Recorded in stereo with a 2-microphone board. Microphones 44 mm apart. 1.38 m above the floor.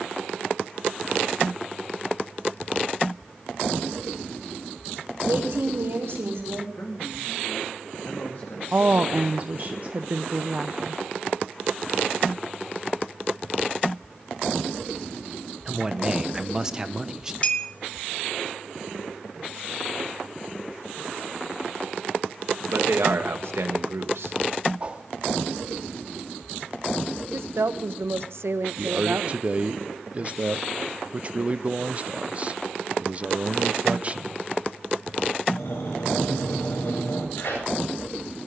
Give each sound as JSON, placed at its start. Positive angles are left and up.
{"t": 5.2, "sound": "a woman speaking", "side_deg": -75, "distance_m": 4.5}
{"t": 6.8, "sound": "a man speaking", "side_deg": 70, "distance_m": 2.5}
{"t": 8.7, "sound": "a woman speaking", "side_deg": -40, "distance_m": 0.6}
{"t": 15.7, "sound": "a man speaking", "side_deg": -15, "distance_m": 1.1}
{"t": 17.4, "sound": "a clink", "side_deg": 30, "distance_m": 1.2}
{"t": 22.6, "sound": "a man speaking", "side_deg": -90, "distance_m": 1.6}
{"t": 24.8, "sound": "a whoosh", "side_deg": -30, "distance_m": 1.8}
{"t": 27.3, "sound": "a woman speaking", "side_deg": -80, "distance_m": 0.8}
{"t": 28.8, "sound": "a man speaking", "side_deg": -35, "distance_m": 0.6}
{"t": 35.5, "sound": "breathing", "side_deg": 80, "distance_m": 4.0}
{"t": 37.4, "sound": "tearing paper", "side_deg": 85, "distance_m": 9.0}